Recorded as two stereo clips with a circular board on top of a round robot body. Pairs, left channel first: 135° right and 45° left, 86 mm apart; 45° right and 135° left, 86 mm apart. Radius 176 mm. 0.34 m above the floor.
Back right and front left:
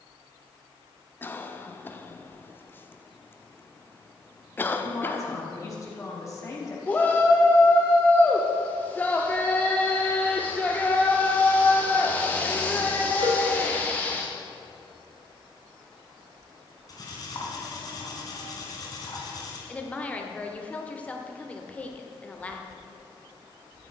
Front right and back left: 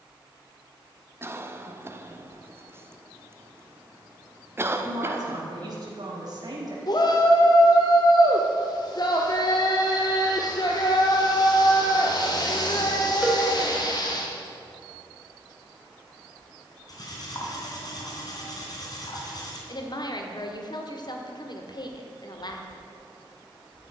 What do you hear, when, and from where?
1.2 s a cough: 175° left, 1.5 m
4.8 s a man speaking: 175° left, 4.5 m
6.9 s a shout: 70° right, 1.4 m
13.2 s a cowbell: 60° left, 3 m
16.9 s cutlery clinking: 90° right, 3 m
19.7 s a woman speaking: 65° right, 1.7 m